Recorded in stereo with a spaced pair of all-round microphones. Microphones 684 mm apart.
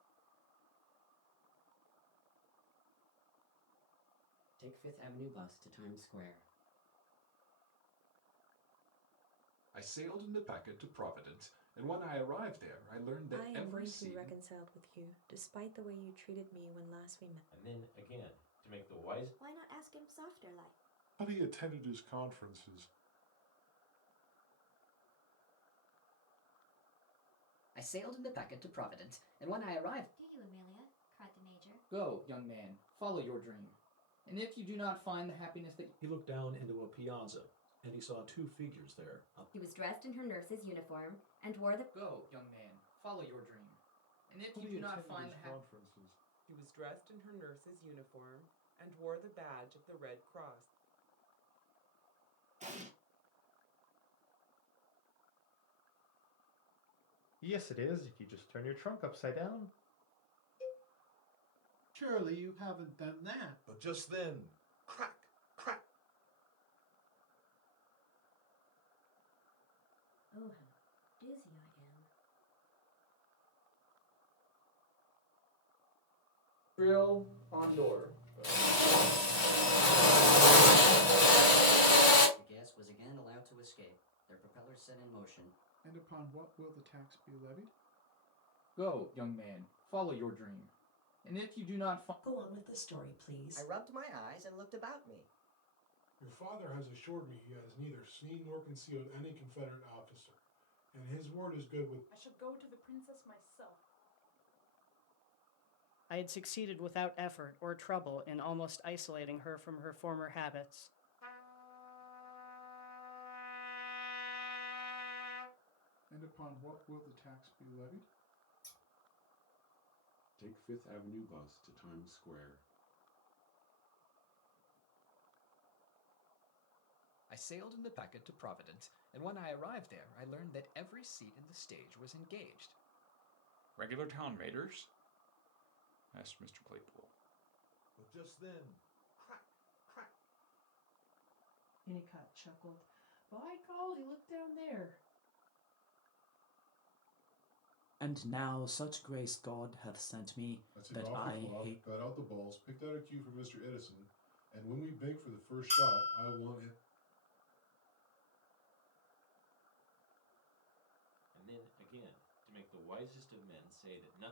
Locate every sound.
4.6 s a man speaking: 30° right (ahead or behind), 1.2 m; by 6.5 s 50° left (ahead or behind), 0.9 m
9.7 s a man speaking: 45° right (ahead or behind), 0.7 m
13.3 s a woman speaking: 75° right (ahead or behind), 0.7 m
17.5 s a man speaking: 50° left (ahead or behind), 2 m
19.4 s a woman speaking: 5° right (ahead or behind), 0.6 m
21.2 s a man speaking: 45° right (ahead or behind), 0.7 m
27.8 s a man speaking: 15° left (ahead or behind), 1.0 m
30.2 s a woman speaking: 35° left (ahead or behind), 1.8 m
31.9 s a man speaking: 10° right (ahead or behind), 0.7 m
36.0 s a man speaking: 50° right (ahead or behind), 0.7 m
39.5 s a woman speaking: 25° left (ahead or behind), 1.0 m
41.9 s a man speaking: 25° right (ahead or behind), 1.3 m
44.5 s a man speaking: 5° left (ahead or behind), 0.8 m
46.5 s a woman speaking: 55° right (ahead or behind), 0.7 m
52.6 s an explosion: 10° right (ahead or behind), 0.6 m
57.4 s a man speaking: 55° left (ahead or behind), 0.5 m
60.6 s a cowbell: 70° left (ahead or behind), 1.5 m
62.0 s a man speaking: 35° right (ahead or behind), 0.6 m
63.7 s a man speaking: 60° right (ahead or behind), 0.8 m
70.3 s a woman speaking: 50° left (ahead or behind), 2 m
76.8 s a drill: 65° left (ahead or behind), 1.3 m
82.4 s a man speaking: 45° left (ahead or behind), 1.9 m
85.8 s a man speaking: 15° right (ahead or behind), 0.6 m
88.8 s a man speaking: 5° left (ahead or behind), 0.6 m
92.2 s a woman speaking: 80° left, 1.7 m
93.5 s a man speaking: 60° right (ahead or behind), 0.8 m
96.2 s a man speaking: 80° left, 1.5 m
102.1 s a woman speaking: 75° left (ahead or behind), 1.2 m
106.1 s a man speaking: 70° left (ahead or behind), 0.5 m
111.2 s a trumpet: 25° left (ahead or behind), 0.7 m
116.1 s a man speaking: 15° left (ahead or behind), 1.0 m
118.6 s scissors: 35° left (ahead or behind), 1.6 m
120.4 s a man speaking: 5° left (ahead or behind), 0.8 m
127.3 s a man speaking: 60° left (ahead or behind), 0.5 m
133.8 s a man speaking: 55° right (ahead or behind), 0.6 m
138.0 s a man speaking: 70° left (ahead or behind), 0.8 m
141.9 s a woman speaking: 35° left (ahead or behind), 0.7 m
148.0 s a woman speaking: 5° left (ahead or behind), 0.5 m
150.8 s a man speaking: 65° left (ahead or behind), 1.7 m
155.7 s a bell: 10° right (ahead or behind), 0.6 m
161.3 s a man speaking: 30° right (ahead or behind), 0.9 m